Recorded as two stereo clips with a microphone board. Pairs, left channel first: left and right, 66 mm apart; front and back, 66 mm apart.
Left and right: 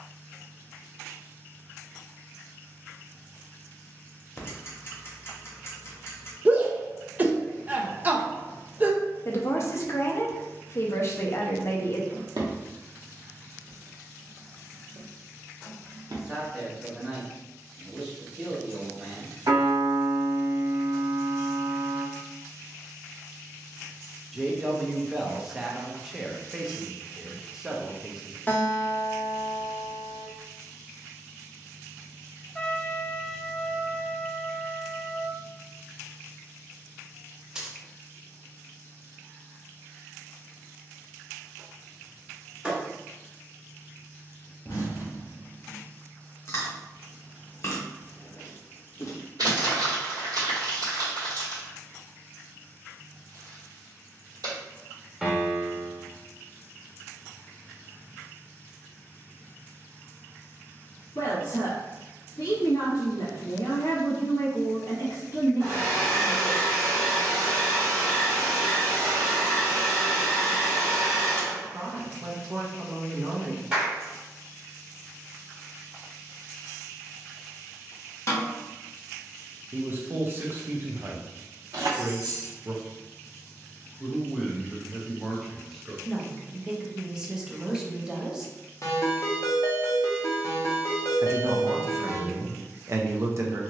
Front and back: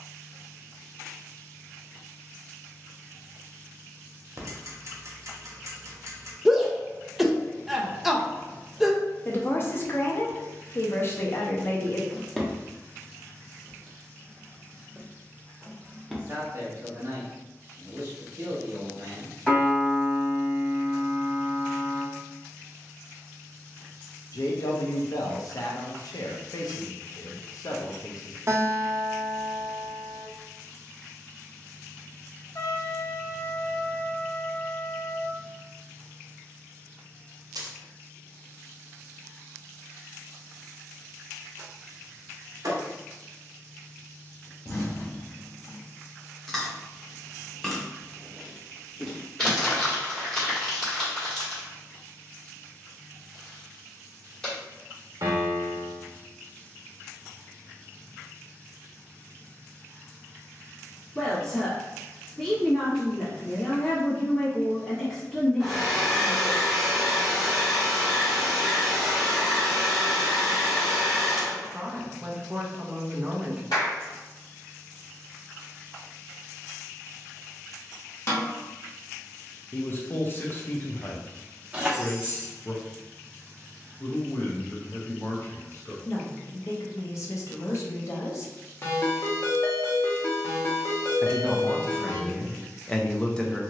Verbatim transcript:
The divorce is granted? Feverishly uttered Lady Idiot. Stop there till the night. I wish to kill the old man. J W Bell sat on a chair facing the theater several paces. Well, sir, the evening after you left me, I have what you may call an explanation. Fine, went forth among the Normans. He was full six feet in height, straight, rough, little wind and heavy marching step. No one can think of me as Mister Rosebery does. I did not want to frighten you. And he looked at her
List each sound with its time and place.
4.4 s ticking: 140° left, 0.7 m
6.5 s a shout: 100° right, 0.5 m
9.2 s a woman speaking: 45° left, 0.6 m
12.1 s a drawer: 90° right, 0.7 m
16.1 s a man speaking: 160° right, 0.8 m
19.5 s a piano: 75° right, 1.6 m
24.3 s a man speaking: 5° right, 0.6 m
28.5 s a guitar: 145° left, 0.5 m
32.5 s a trumpet: 15° left, 0.6 m
37.5 s a dropped coin: 170° right, 0.5 m
42.6 s a thud: 165° right, 0.8 m
44.6 s an explosion: 50° left, 1.1 m
46.5 s chewing: 75° left, 0.8 m
49.4 s crumpling: 80° right, 1.6 m
55.2 s a piano: 170° right, 1.1 m
61.1 s a woman speaking: 70° left, 1.4 m
65.6 s a hair dryer: 100° right, 1.7 m
71.7 s a woman speaking: 115° right, 0.8 m
73.7 s a clap: 10° right, 1.8 m
78.3 s a snare drum: 45° left, 1.1 m
79.7 s a man speaking: 45° right, 0.6 m
81.7 s keys jangling: 110° right, 0.9 m
84.0 s a man speaking: straight ahead, 0.7 m
86.0 s a woman speaking: 15° right, 0.8 m
88.8 s a ringtone: 50° left, 0.8 m
91.2 s a man speaking: 75° right, 0.5 m